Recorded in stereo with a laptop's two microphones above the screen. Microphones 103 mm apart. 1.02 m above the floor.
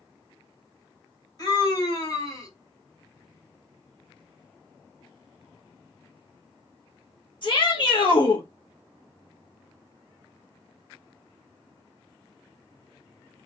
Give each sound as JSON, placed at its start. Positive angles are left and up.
{"t": 1.4, "sound": "a scream", "side_deg": 35, "distance_m": 2.0}
{"t": 7.4, "sound": "a shout", "side_deg": 50, "distance_m": 1.0}